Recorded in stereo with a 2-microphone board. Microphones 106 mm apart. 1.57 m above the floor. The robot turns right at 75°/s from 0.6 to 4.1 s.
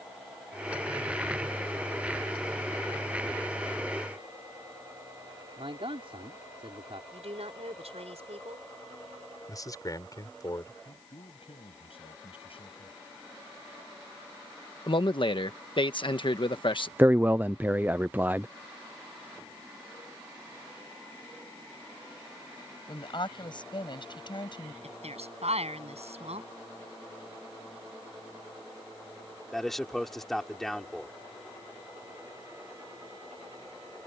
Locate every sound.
5.6 s a man speaking: 60° right (ahead or behind)
7.1 s a woman speaking: 80° right
9.5 s a man speaking: 35° left (ahead or behind)
10.8 s a man speaking: 65° left (ahead or behind)
14.9 s a man speaking: 50° left (ahead or behind)
17.0 s a man speaking: 15° right (ahead or behind)
22.9 s a woman speaking: 50° left (ahead or behind)
24.8 s a woman speaking: 85° right
29.5 s a man speaking: 5° left (ahead or behind)